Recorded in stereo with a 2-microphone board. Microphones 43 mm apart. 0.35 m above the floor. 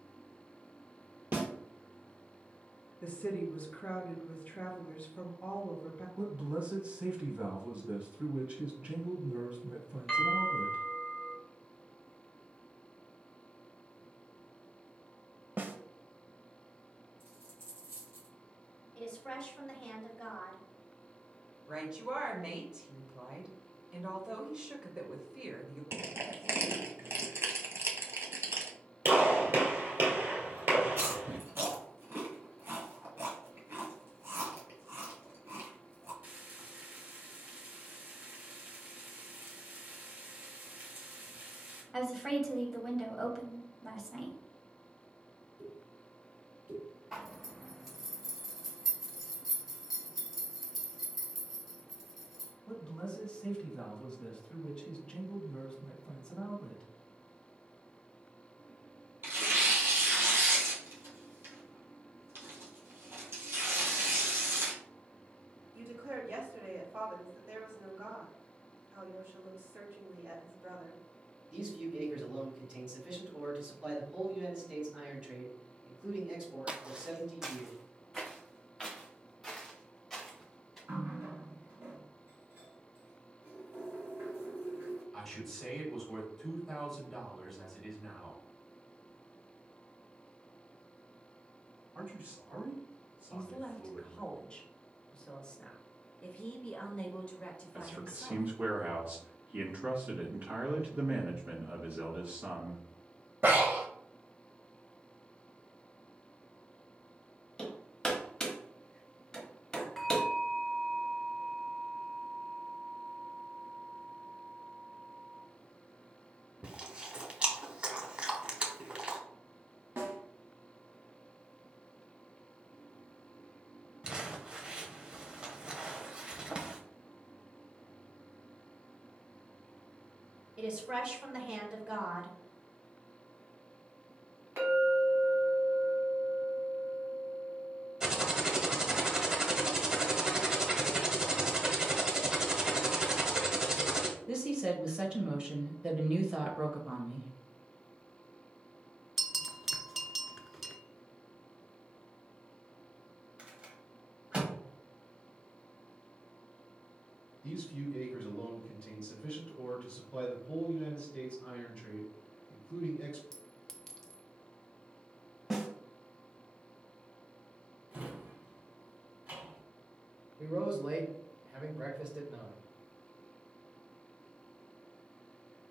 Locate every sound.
1.3 s a snare drum: 65° right (ahead or behind), 1.6 m
3.0 s a woman speaking: 40° left (ahead or behind), 1.6 m
6.2 s a man speaking: 35° right (ahead or behind), 1.7 m
10.1 s a bell: 5° left (ahead or behind), 1.7 m
15.6 s a snare drum: 50° right (ahead or behind), 0.5 m
17.2 s a dropped coin: 70° right (ahead or behind), 2.5 m
18.9 s a woman speaking: 20° left (ahead or behind), 1.6 m
21.7 s a woman speaking: 20° right (ahead or behind), 1.4 m
25.9 s crushing: 75° right (ahead or behind), 0.8 m
29.1 s a gunshot: 65° right (ahead or behind), 2 m
30.9 s chewing: 65° right (ahead or behind), 1.7 m
36.2 s frying: 45° right (ahead or behind), 1.5 m
41.9 s a woman speaking: 5° right (ahead or behind), 1.5 m
45.6 s a pop: 55° right (ahead or behind), 2.5 m
47.1 s a zipper: 5° right (ahead or behind), 1.6 m
52.7 s a man speaking: 20° left (ahead or behind), 1.9 m
59.2 s tearing paper: 60° right (ahead or behind), 2.0 m
65.7 s a woman speaking: 60° right (ahead or behind), 2.5 m
71.5 s a man speaking: 20° right (ahead or behind), 2.5 m
76.7 s footsteps: 25° right (ahead or behind), 0.5 m; by 80.8 s centre (ahead or behind), 3 m
80.9 s a running tap: 70° right (ahead or behind), 2 m
85.1 s a man speaking: 5° left (ahead or behind), 2.0 m
92.0 s a man speaking: 40° right (ahead or behind), 2 m
93.3 s a woman speaking: 25° left (ahead or behind), 1.1 m
96.2 s a woman speaking: 30° left (ahead or behind), 0.9 m
97.7 s a man speaking: 65° right (ahead or behind), 2 m
103.4 s breathing: 55° right (ahead or behind), 1.0 m
107.6 s hammering: 15° left (ahead or behind), 1.2 m
110.0 s a bell: 5° left (ahead or behind), 0.7 m
116.6 s chewing: 30° right (ahead or behind), 1.0 m
120.0 s a snare drum: 65° right (ahead or behind), 1.7 m
124.0 s crumpling: 25° right (ahead or behind), 0.8 m
130.6 s a woman speaking: 25° right (ahead or behind), 1.1 m
134.6 s a clink: 70° right (ahead or behind), 1.9 m
138.0 s typing on a keyboard: 20° right (ahead or behind), 1.1 m
144.3 s a woman speaking: 20° right (ahead or behind), 1.3 m
149.2 s a bell: 10° right (ahead or behind), 0.6 m
153.4 s a rattle: 25° right (ahead or behind), 1.4 m
157.4 s a man speaking: 15° left (ahead or behind), 1.6 m
163.3 s a clink: 10° left (ahead or behind), 0.7 m
165.5 s a snare drum: 10° right (ahead or behind), 1.3 m
167.9 s a drawer: 45° right (ahead or behind), 1.2 m
170.4 s a man speaking: 25° right (ahead or behind), 1.1 m